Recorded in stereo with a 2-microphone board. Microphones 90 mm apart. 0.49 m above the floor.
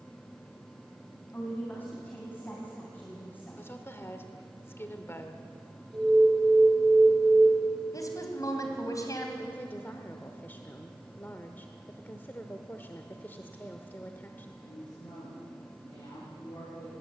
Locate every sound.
1.3 s a woman speaking: 25° left (ahead or behind), 3 m
3.6 s a woman speaking: 30° left (ahead or behind), 1.8 m
5.9 s an alarm: 20° right (ahead or behind), 8 m
7.9 s a woman speaking: 40° left (ahead or behind), 3.5 m
9.4 s a woman speaking: 20° left (ahead or behind), 1.1 m
14.6 s a woman speaking: 55° left (ahead or behind), 7.5 m